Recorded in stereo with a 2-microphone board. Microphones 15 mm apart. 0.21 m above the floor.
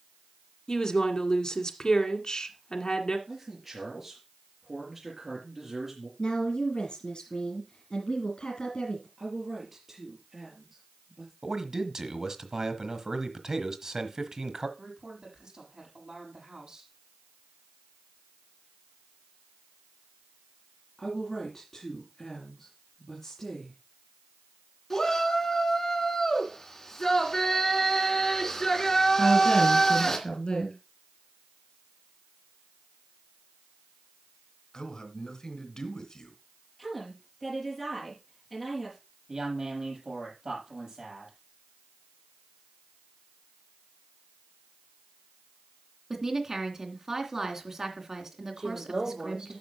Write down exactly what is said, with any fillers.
He was going to lose his peerage and had no... I think, Charles, poor Mister Carton deserves more... Now you rest, Miss Green, and we will pack up everything. I will write to Anne. But... but what he did do was to buy up enough early potatoes to send fifteen car... The report of the pistol had alarmed the house. I will write to Anne, but stay. Woo! Selfish sugar! How then will that child live? I will have nothing to do with you. Tell him that it is I, and I have... The young man leaned forward, thoughtful and sad. With Nina Carrington, five lives were sacrificed in the course of this grim...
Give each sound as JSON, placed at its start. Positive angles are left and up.
{"t": 0.7, "sound": "a woman speaking", "side_deg": 45, "distance_m": 1.8}
{"t": 3.3, "sound": "a man speaking", "side_deg": -20, "distance_m": 4.5}
{"t": 6.2, "sound": "a woman speaking", "side_deg": 65, "distance_m": 2.5}
{"t": 9.2, "sound": "a woman speaking", "side_deg": -25, "distance_m": 4.5}
{"t": 11.4, "sound": "a man speaking", "side_deg": -30, "distance_m": 1.3}
{"t": 14.8, "sound": "a woman speaking", "side_deg": -50, "distance_m": 7.0}
{"t": 21.0, "sound": "a woman speaking", "side_deg": 20, "distance_m": 3.0}
{"t": 24.9, "sound": "a shout", "side_deg": 25, "distance_m": 2.5}
{"t": 29.2, "sound": "a woman speaking", "side_deg": 75, "distance_m": 4.0}
{"t": 34.7, "sound": "a man speaking", "side_deg": 45, "distance_m": 2.0}
{"t": 36.8, "sound": "a woman speaking", "side_deg": 0, "distance_m": 5.0}
{"t": 39.3, "sound": "a woman speaking", "side_deg": -45, "distance_m": 7.0}
{"t": 46.1, "sound": "a woman speaking", "side_deg": -35, "distance_m": 2.0}
{"t": 48.6, "sound": "a woman speaking", "side_deg": -55, "distance_m": 6.5}